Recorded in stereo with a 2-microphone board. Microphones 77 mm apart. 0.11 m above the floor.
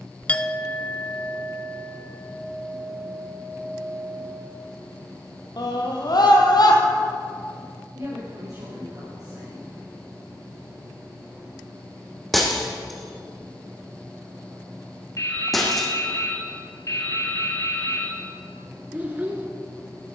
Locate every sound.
0.3 s a clink: 15° left (ahead or behind), 0.7 m
5.6 s a scream: 60° left (ahead or behind), 3 m
7.9 s a woman speaking: 50° right (ahead or behind), 6.5 m
12.3 s breaking glass: centre (ahead or behind), 2.5 m
15.2 s dripping: 45° left (ahead or behind), 2.5 m
18.9 s a child speaking: 20° right (ahead or behind), 1.2 m